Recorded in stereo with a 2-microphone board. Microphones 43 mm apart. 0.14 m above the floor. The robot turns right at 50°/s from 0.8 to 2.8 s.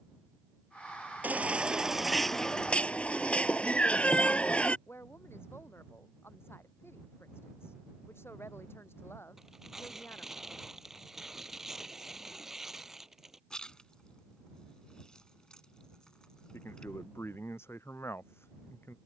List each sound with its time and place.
1.2 s a baby crying: 45° right; by 4.8 s 35° left
4.9 s a woman speaking: 75° left (ahead or behind)
9.4 s tearing paper: 10° right (ahead or behind)
13.5 s a splash: 20° left (ahead or behind)
16.5 s a man speaking: 80° left